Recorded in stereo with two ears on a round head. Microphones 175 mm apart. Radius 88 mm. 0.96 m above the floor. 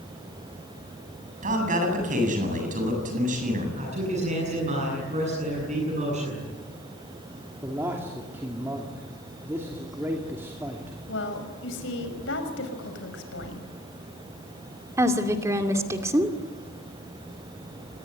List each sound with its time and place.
1.4 s a man speaking: 45° right (ahead or behind), 8.5 m
3.8 s a man speaking: 40° right (ahead or behind), 8.5 m
7.6 s a man speaking: 10° right (ahead or behind), 2.5 m
11.1 s a woman speaking: 65° left (ahead or behind), 5.5 m
15.0 s a woman speaking: 15° right (ahead or behind), 2.5 m